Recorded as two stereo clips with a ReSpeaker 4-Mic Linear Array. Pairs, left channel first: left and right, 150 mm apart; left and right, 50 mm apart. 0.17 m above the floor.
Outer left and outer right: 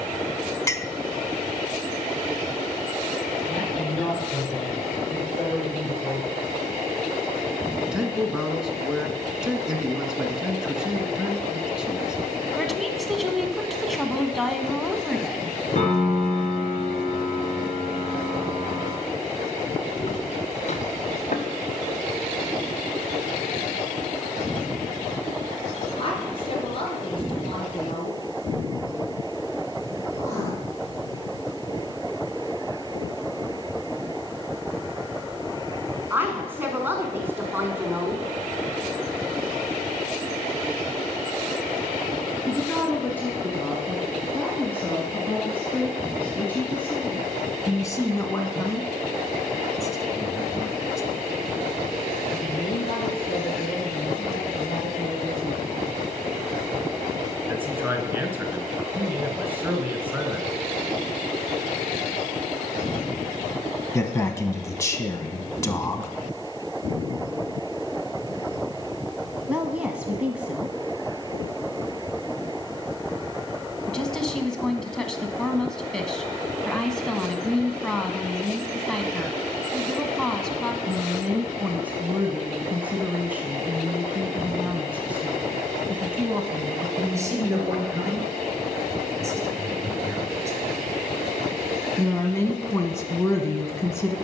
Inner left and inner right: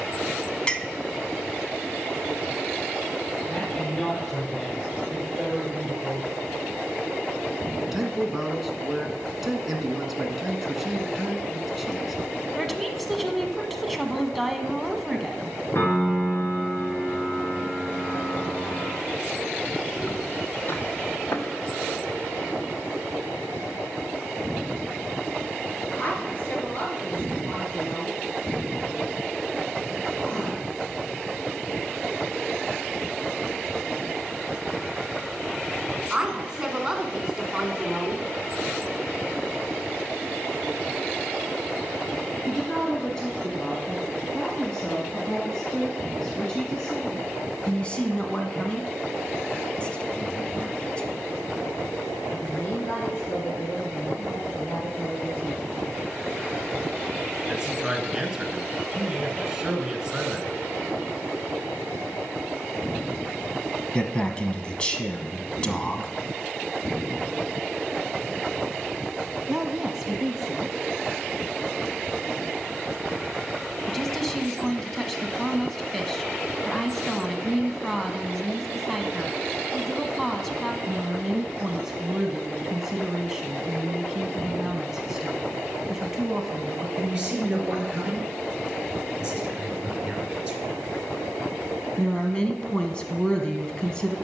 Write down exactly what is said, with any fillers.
ten full bottles were ten empty ones by the time Truchen returned with the cheese. Which means that you'll be put to the trouble of dying all over again. Can you see no one coming? Guess he tried to answer him. Yeah, but surely it's silent. Get back into the chair, you dog. Oh, yes, we think so. Just as she was going to touch the foremost fish, her eyes fell on a green frog on his knees beside her. His little paws crossed. There are many points worthy of consideration in the making of a balance study. But you're too awful now. Can you see no one coming? This is kind of an amateur. There are many points worthy of consideration.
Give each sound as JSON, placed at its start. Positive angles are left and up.
{"t": 0.7, "sound": "a clink", "side_deg": 20, "distance_m": 0.6}
{"t": 3.5, "sound": "a man speaking", "side_deg": 10, "distance_m": 6.0}
{"t": 7.8, "sound": "a man speaking", "side_deg": -5, "distance_m": 1.5}
{"t": 12.6, "sound": "a woman speaking", "side_deg": 0, "distance_m": 1.1}
{"t": 15.8, "sound": "a piano", "side_deg": 55, "distance_m": 3.0}
{"t": 19.9, "sound": "footsteps", "side_deg": 40, "distance_m": 1.4}
{"t": 25.9, "sound": "a woman speaking", "side_deg": 40, "distance_m": 2.5}
{"t": 30.2, "sound": "writing", "side_deg": 20, "distance_m": 4.0}
{"t": 36.1, "sound": "a woman speaking", "side_deg": -15, "distance_m": 1.4}
{"t": 42.5, "sound": "a woman speaking", "side_deg": 15, "distance_m": 1.8}
{"t": 47.7, "sound": "a man speaking", "side_deg": 25, "distance_m": 1.4}
{"t": 52.3, "sound": "a woman speaking", "side_deg": 40, "distance_m": 2.5}
{"t": 57.5, "sound": "a man speaking", "side_deg": -15, "distance_m": 1.8}
{"t": 63.9, "sound": "a man speaking", "side_deg": 20, "distance_m": 1.0}
{"t": 69.5, "sound": "a woman speaking", "side_deg": -10, "distance_m": 1.0}
{"t": 73.9, "sound": "a woman speaking", "side_deg": 5, "distance_m": 1.2}
{"t": 80.9, "sound": "a woman speaking", "side_deg": -10, "distance_m": 1.0}
{"t": 87.0, "sound": "a man speaking", "side_deg": -20, "distance_m": 3.0}
{"t": 92.0, "sound": "a woman speaking", "side_deg": 20, "distance_m": 1.3}